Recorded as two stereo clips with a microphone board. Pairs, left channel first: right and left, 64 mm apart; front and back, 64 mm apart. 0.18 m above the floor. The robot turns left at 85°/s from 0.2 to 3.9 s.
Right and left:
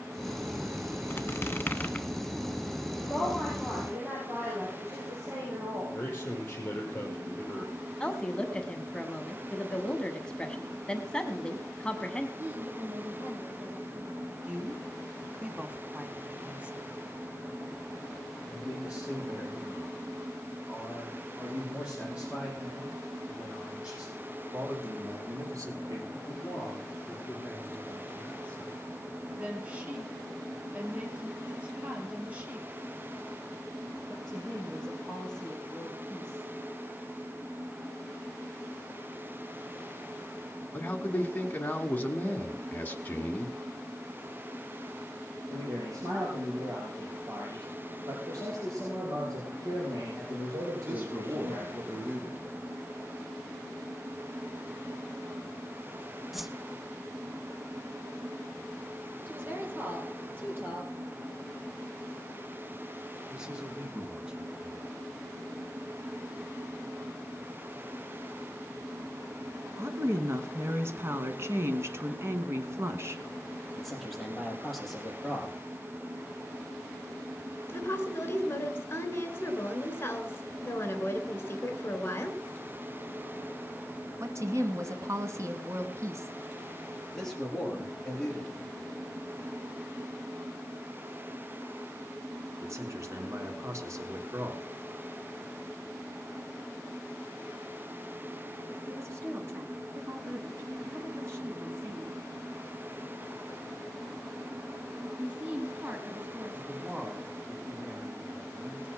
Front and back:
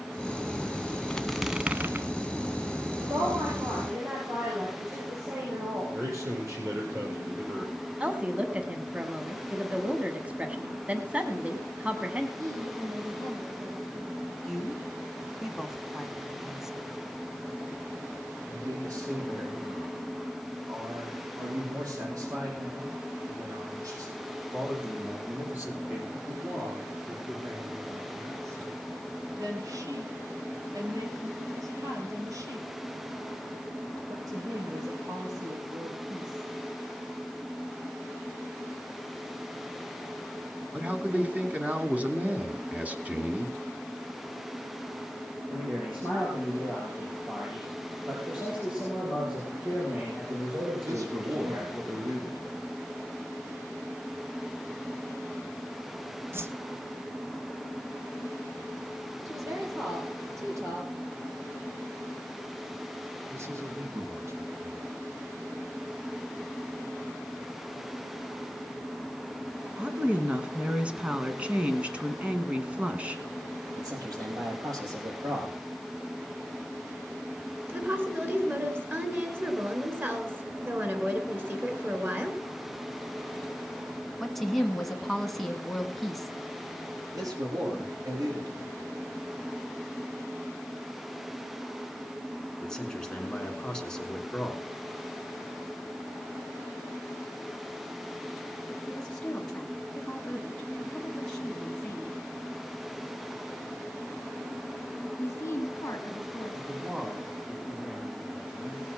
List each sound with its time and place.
1.1 s a squeak: 70° right, 0.7 m; by 2.1 s 160° right, 0.7 m
3.0 s a woman speaking: 140° right, 8.5 m; by 5.8 s 145° left, 8.5 m
5.9 s a man speaking: 145° right, 4.5 m
8.0 s a woman speaking: 145° right, 1.2 m
12.4 s a woman speaking: 150° left, 5 m
14.4 s a woman speaking: 110° left, 1.4 m
18.5 s a man speaking: 160° left, 6 m
24.5 s a man speaking: 125° left, 6.5 m
26.1 s a man speaking: 155° right, 3.5 m
29.4 s a woman speaking: 160° left, 4 m
34.1 s a woman speaking: straight behind, 6 m
40.7 s a man speaking: 130° right, 1.5 m
45.5 s a man speaking: 120° left, 5 m
50.8 s a man speaking: 150° left, 5.5 m
56.3 s a whoosh: straight behind, 0.6 m
59.2 s a woman speaking: 145° left, 5.5 m
63.3 s a man speaking: 165° left, 2 m
69.8 s a woman speaking: 115° left, 1.5 m
73.8 s a man speaking: 175° right, 5 m
77.7 s a woman speaking: 135° right, 2.5 m
84.2 s a woman speaking: 85° left, 1.5 m
87.1 s a man speaking: 170° right, 5.5 m
92.6 s a man speaking: 75° left, 2.5 m
98.9 s a woman speaking: 75° left, 1.8 m
105.2 s a woman speaking: 35° left, 2.5 m
106.5 s a man speaking: 135° left, 1.7 m